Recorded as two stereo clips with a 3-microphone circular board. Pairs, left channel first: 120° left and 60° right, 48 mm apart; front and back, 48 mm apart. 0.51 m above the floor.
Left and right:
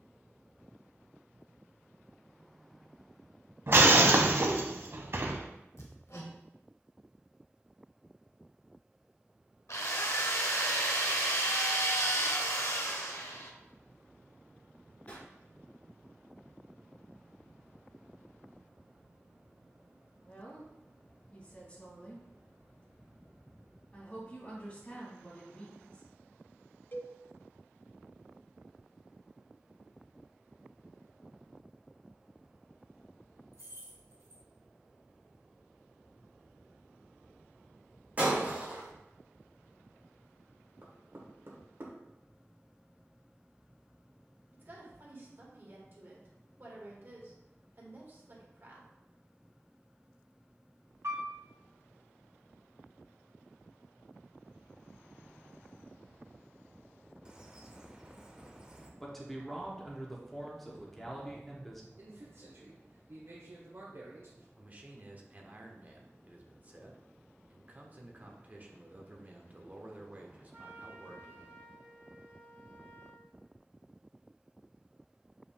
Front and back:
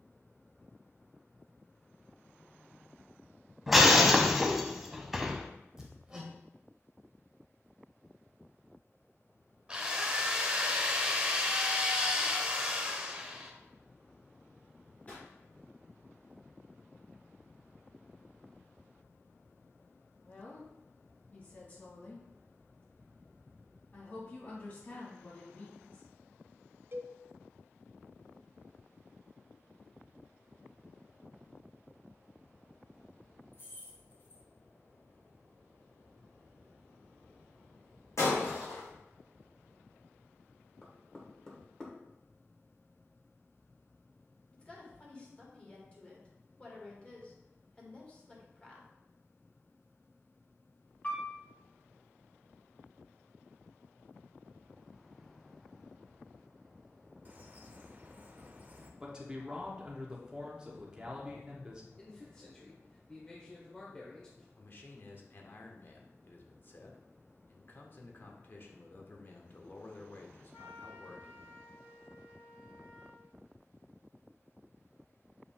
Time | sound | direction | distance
3.7 | breaking glass | 95° right | 0.7 m
5.8 | hammering | 105° left | 1.5 m
9.7 | a drill | 110° left | 1.0 m
15.1 | a pop | 55° left | 3 m
20.2 | a woman speaking | 55° left | 3 m
26.9 | a cowbell | 150° left | 0.7 m
33.5 | keys jangling | 40° right | 2.5 m
38.2 | breaking glass | straight ahead | 3.5 m
40.8 | knocking | 75° right | 1.5 m
44.5 | a woman speaking | 60° right | 1.9 m
51.0 | a piano | 60° right | 2 m
57.2 | a bird | 130° right | 0.8 m
59.0 | a man speaking | 155° right | 1.0 m
62.0 | a man speaking | 70° right | 1.3 m
64.6 | a man speaking | 20° right | 1.1 m
70.5 | a trumpet | 10° right | 3.5 m